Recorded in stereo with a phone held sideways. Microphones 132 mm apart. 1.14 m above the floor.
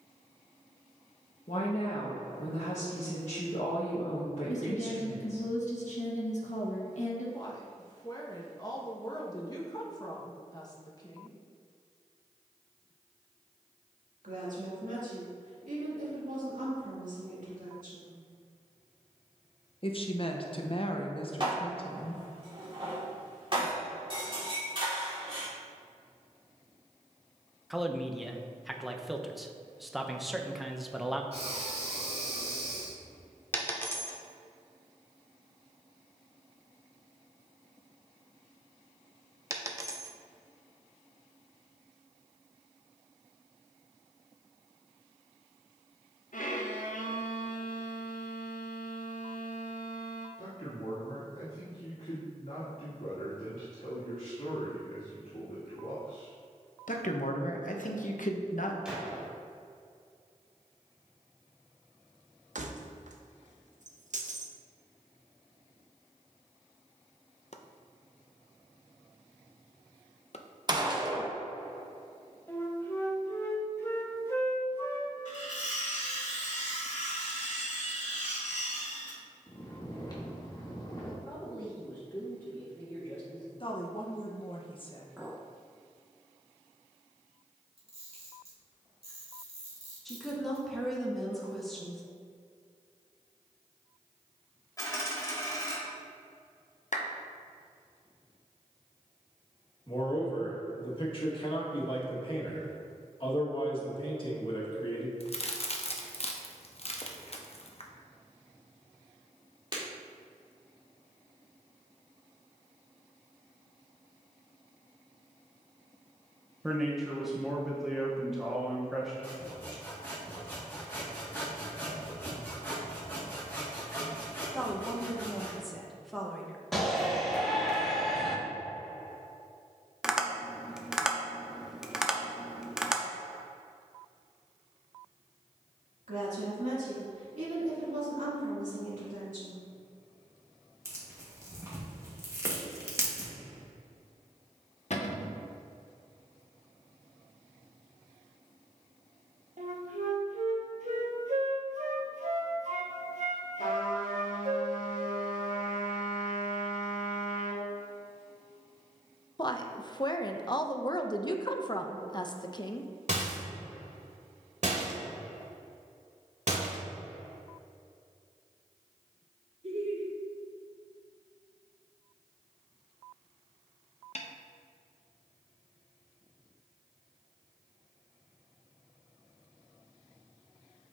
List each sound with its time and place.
1.5 s a woman speaking: 60° left (ahead or behind), 1.2 m
4.5 s a woman speaking: 65° left (ahead or behind), 1.3 m
7.3 s a woman speaking: 30° left (ahead or behind), 1.4 m
14.2 s a woman speaking: 75° right (ahead or behind), 2.5 m
19.8 s a woman speaking: 45° left (ahead or behind), 0.8 m
21.4 s dishes clattering: 40° right (ahead or behind), 2 m
27.7 s a man speaking: centre (ahead or behind), 0.6 m
31.3 s breathing: 50° right (ahead or behind), 1.4 m
33.5 s a dropped coin: 15° left (ahead or behind), 0.9 m
39.5 s a dropped coin: 25° right (ahead or behind), 0.6 m
46.3 s a violin: 80° left, 0.7 m
50.4 s a man speaking: 65° left (ahead or behind), 2.5 m
56.9 s a man speaking: 75° left (ahead or behind), 0.9 m
58.9 s a gunshot: 5° right (ahead or behind), 2 m
62.5 s keys jangling: 65° right (ahead or behind), 0.6 m
67.5 s chopping: 55° left (ahead or behind), 0.5 m
70.7 s a gunshot: 35° right (ahead or behind), 0.9 m
72.5 s a flute: 20° left (ahead or behind), 0.8 m
75.2 s cutlery clinking: 65° left (ahead or behind), 1.9 m
79.5 s snoring: 30° left (ahead or behind), 1.3 m
81.2 s a man speaking: 15° left (ahead or behind), 1.6 m
83.6 s a woman speaking: 40° left (ahead or behind), 1.0 m
85.2 s a clink: 15° right (ahead or behind), 1.9 m
87.8 s a camera shutter: 50° right (ahead or behind), 2 m
90.0 s a woman speaking: centre (ahead or behind), 1.9 m
94.8 s a dropped coin: 25° left (ahead or behind), 1.6 m
96.9 s a clap: 70° left (ahead or behind), 0.8 m
99.9 s a man speaking: 40° left (ahead or behind), 1.7 m
105.2 s a crack: 50° left (ahead or behind), 0.8 m
109.7 s breaking glass: 35° right (ahead or behind), 1.8 m
116.6 s a man speaking: centre (ahead or behind), 0.8 m
119.2 s sawing: 15° left (ahead or behind), 1.9 m
124.5 s a woman speaking: centre (ahead or behind), 1.2 m
126.7 s a shout: centre (ahead or behind), 2 m
130.0 s tapping: 5° right (ahead or behind), 0.7 m
136.1 s a woman speaking: 70° right (ahead or behind), 2.5 m
140.8 s tearing paper: 20° right (ahead or behind), 1.5 m
144.9 s a cupboard door: 60° left (ahead or behind), 0.9 m
149.6 s a flute: 65° right (ahead or behind), 0.9 m
153.6 s a trumpet: 75° left (ahead or behind), 1.4 m
159.4 s a woman speaking: 35° left (ahead or behind), 0.5 m
163.1 s a rattle: 60° right (ahead or behind), 1.4 m
169.6 s laughter: 50° right (ahead or behind), 1.0 m
174.2 s a snare drum: 55° left (ahead or behind), 0.6 m